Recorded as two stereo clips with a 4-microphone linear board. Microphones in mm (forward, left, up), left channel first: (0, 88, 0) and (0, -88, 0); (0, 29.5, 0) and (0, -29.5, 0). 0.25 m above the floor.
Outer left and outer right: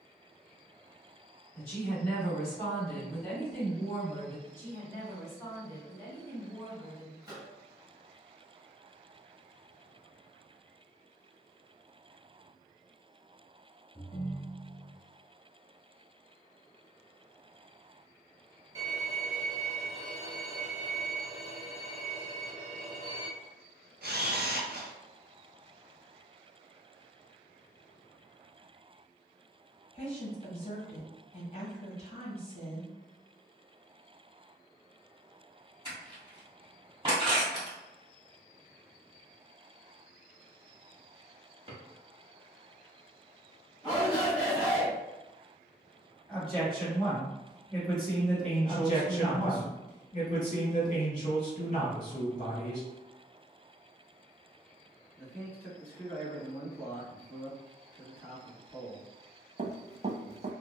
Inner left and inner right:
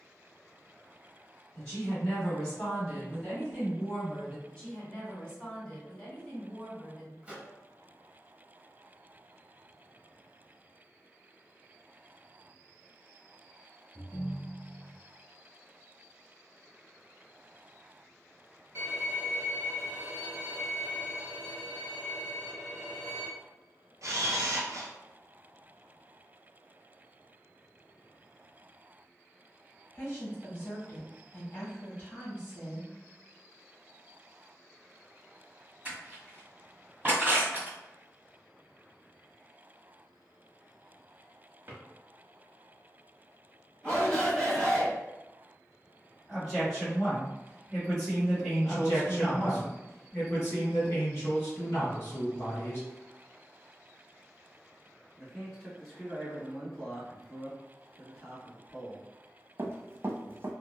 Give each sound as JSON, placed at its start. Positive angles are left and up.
{"t": 1.6, "sound": "a woman speaking", "side_deg": 15, "distance_m": 1.8}
{"t": 4.5, "sound": "a woman speaking", "side_deg": 15, "distance_m": 1.2}
{"t": 7.2, "sound": "a microwave", "side_deg": -20, "distance_m": 0.8}
{"t": 13.9, "sound": "a ringtone", "side_deg": 15, "distance_m": 0.6}
{"t": 18.8, "sound": "a violin", "side_deg": -40, "distance_m": 0.8}
{"t": 24.0, "sound": "a camera shutter", "side_deg": -65, "distance_m": 0.8}
{"t": 29.9, "sound": "a woman speaking", "side_deg": 35, "distance_m": 1.3}
{"t": 35.9, "sound": "crushing", "side_deg": -25, "distance_m": 1.4}
{"t": 41.7, "sound": "a drawer", "side_deg": -30, "distance_m": 0.8}
{"t": 43.8, "sound": "a shout", "side_deg": 25, "distance_m": 1.4}
{"t": 46.3, "sound": "a man speaking", "side_deg": 5, "distance_m": 1.6}
{"t": 48.6, "sound": "a man speaking", "side_deg": 45, "distance_m": 1.8}
{"t": 55.2, "sound": "a man speaking", "side_deg": 10, "distance_m": 1.4}
{"t": 59.6, "sound": "running footsteps", "side_deg": -40, "distance_m": 0.7}